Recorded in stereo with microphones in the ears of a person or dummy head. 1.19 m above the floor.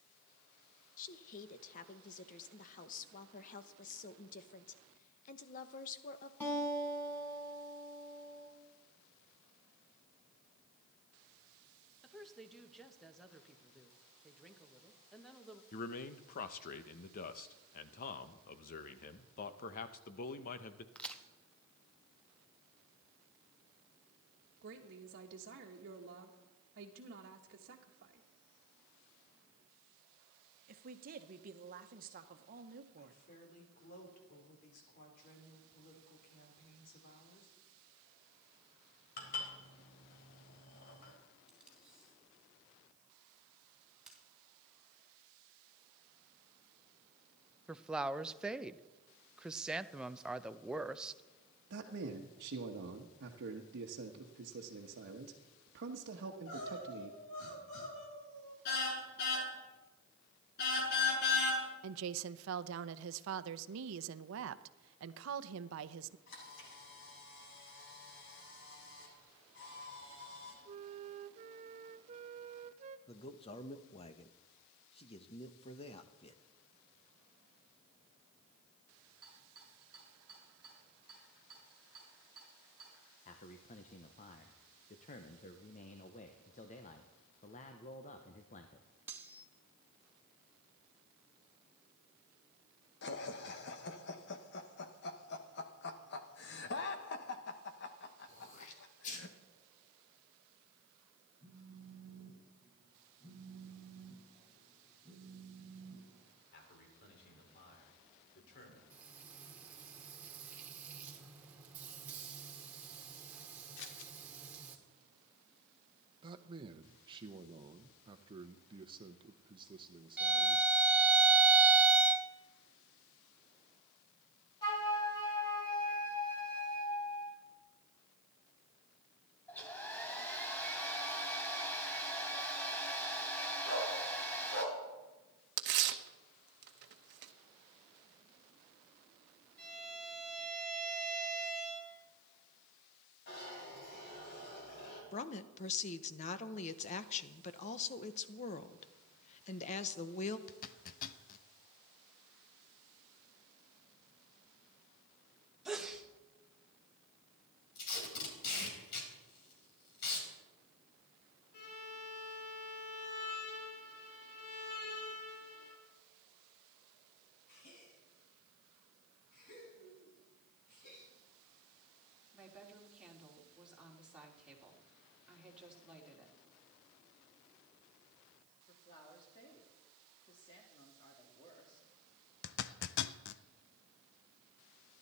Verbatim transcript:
She hated having visitors in the house while her health was so indifferent, and lovers were of... At first they do just as other people do. They drink a little, and then a little... He remained prostrate in the dust, and Tom, observing him, thought perhaps the bully might have been... Greatly as I desire your love, I do not ask a sacrifice. If we did, we'd be the laughingstock of all Newport. I fairly gloat over these quadrennial political campaigns of ours. Her flowers fade. Chrysanthemums are the worst. That man, she went on, after the assent of his listening silence, promised to help and protect me. And Jason fell down at his father's knees and wept, and called him by his... The goat's our milk wagon. She gets milk for the outfit. After replenishing the fire, determined to remain awake until daylight, the lad rolled up in his blanket. Man, she went on, after the assent of his listening silence. From it proceeds not only its action, but also its world. And as the whale... My bedroom candle was on the side table. I had just lighted it. The flowers fade. Chrysanthemums are the worst.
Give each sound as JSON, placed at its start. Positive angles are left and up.
{"t": 1.0, "sound": "a woman speaking", "side_deg": 45, "distance_m": 1.1}
{"t": 6.4, "sound": "a guitar", "side_deg": 15, "distance_m": 4.5}
{"t": 12.0, "sound": "a woman speaking", "side_deg": 0, "distance_m": 1.5}
{"t": 15.7, "sound": "a man speaking", "side_deg": 50, "distance_m": 0.9}
{"t": 20.9, "sound": "a crack", "side_deg": 5, "distance_m": 1.0}
{"t": 24.6, "sound": "a woman speaking", "side_deg": -55, "distance_m": 1.5}
{"t": 30.7, "sound": "a woman speaking", "side_deg": -50, "distance_m": 1.2}
{"t": 33.0, "sound": "a woman speaking", "side_deg": 55, "distance_m": 3.5}
{"t": 39.2, "sound": "dishes clattering", "side_deg": 55, "distance_m": 3.5}
{"t": 41.5, "sound": "tape being pulled", "side_deg": -5, "distance_m": 3.0}
{"t": 47.7, "sound": "a woman speaking", "side_deg": -5, "distance_m": 0.6}
{"t": 51.7, "sound": "a man speaking", "side_deg": -65, "distance_m": 1.2}
{"t": 56.2, "sound": "crying", "side_deg": 70, "distance_m": 8.5}
{"t": 58.6, "sound": "a car horn", "side_deg": 55, "distance_m": 8.5}
{"t": 61.8, "sound": "a woman speaking", "side_deg": -80, "distance_m": 0.8}
{"t": 66.3, "sound": "a camera shutter", "side_deg": 75, "distance_m": 9.5}
{"t": 70.7, "sound": "a flute", "side_deg": -35, "distance_m": 0.6}
{"t": 73.1, "sound": "a man speaking", "side_deg": 30, "distance_m": 1.0}
{"t": 79.0, "sound": "a rattle", "side_deg": -5, "distance_m": 6.0}
{"t": 83.2, "sound": "a man speaking", "side_deg": 40, "distance_m": 1.0}
{"t": 89.1, "sound": "cutlery clinking", "side_deg": -10, "distance_m": 0.8}
{"t": 93.0, "sound": "laughter", "side_deg": 60, "distance_m": 1.7}
{"t": 98.3, "sound": "throat clearing", "side_deg": 45, "distance_m": 2.0}
{"t": 101.4, "sound": "a phone buzzing", "side_deg": 20, "distance_m": 5.0}
{"t": 106.5, "sound": "a man speaking", "side_deg": 55, "distance_m": 5.0}
{"t": 108.9, "sound": "frying", "side_deg": -5, "distance_m": 1.8}
{"t": 113.8, "sound": "scissors", "side_deg": 70, "distance_m": 1.5}
{"t": 116.2, "sound": "a man speaking", "side_deg": -30, "distance_m": 1.0}
{"t": 120.2, "sound": "a violin", "side_deg": -5, "distance_m": 0.7}
{"t": 124.6, "sound": "a flute", "side_deg": 30, "distance_m": 4.0}
{"t": 129.5, "sound": "a hair dryer", "side_deg": 10, "distance_m": 1.7}
{"t": 133.7, "sound": "a dog barking", "side_deg": 80, "distance_m": 7.0}
{"t": 135.6, "sound": "tearing paper", "side_deg": -60, "distance_m": 1.1}
{"t": 139.6, "sound": "a violin", "side_deg": 10, "distance_m": 4.0}
{"t": 143.3, "sound": "a zipper", "side_deg": 60, "distance_m": 9.5}
{"t": 145.1, "sound": "a woman speaking", "side_deg": 40, "distance_m": 0.9}
{"t": 150.5, "sound": "a zipper", "side_deg": 50, "distance_m": 0.9}
{"t": 155.7, "sound": "a sneeze", "side_deg": -5, "distance_m": 1.6}
{"t": 157.8, "sound": "tape being pulled", "side_deg": 55, "distance_m": 4.5}
{"t": 161.5, "sound": "a violin", "side_deg": 55, "distance_m": 3.5}
{"t": 167.5, "sound": "a gasp", "side_deg": 50, "distance_m": 9.0}
{"t": 172.3, "sound": "a woman speaking", "side_deg": -5, "distance_m": 2.5}
{"t": 178.7, "sound": "a woman speaking", "side_deg": 30, "distance_m": 2.5}
{"t": 182.4, "sound": "a zipper", "side_deg": 60, "distance_m": 0.6}